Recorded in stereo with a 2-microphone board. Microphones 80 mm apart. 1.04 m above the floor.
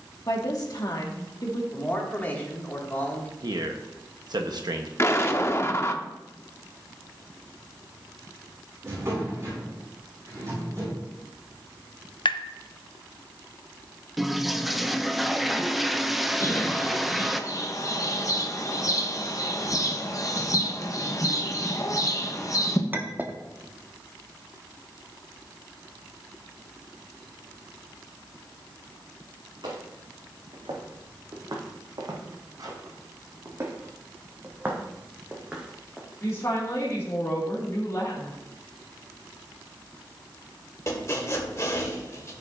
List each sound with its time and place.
0.3 s a woman speaking: 55° left (ahead or behind), 1.9 m
1.7 s a man speaking: 25° left (ahead or behind), 2.5 m
3.4 s a man speaking: 60° right (ahead or behind), 1.2 m
5.0 s an explosion: 35° left (ahead or behind), 0.7 m
8.8 s a drawer: 35° right (ahead or behind), 5 m
12.2 s tapping: 70° left (ahead or behind), 0.6 m
14.2 s a toilet flushing: centre (ahead or behind), 0.6 m
16.4 s a bird: 45° left (ahead or behind), 1.2 m
22.9 s a clink: 25° right (ahead or behind), 0.8 m
29.6 s footsteps: 70° right (ahead or behind), 3 m; by 36.1 s 5° right (ahead or behind), 2.5 m
36.2 s a woman speaking: 40° left (ahead or behind), 2 m
40.9 s chopping: 40° left (ahead or behind), 1.8 m